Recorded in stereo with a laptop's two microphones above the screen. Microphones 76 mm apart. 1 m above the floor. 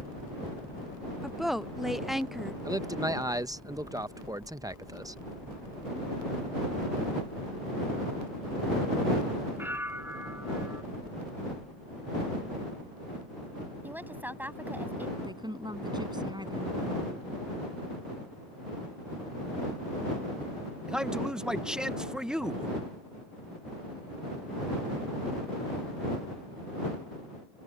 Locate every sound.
1.2 s a woman speaking: 5° right (ahead or behind)
2.6 s a man speaking: 50° right (ahead or behind)
9.6 s a bell: 25° right (ahead or behind)
13.8 s a woman speaking: 25° right (ahead or behind)
15.2 s a woman speaking: 65° right (ahead or behind)
20.9 s a man speaking: 10° right (ahead or behind)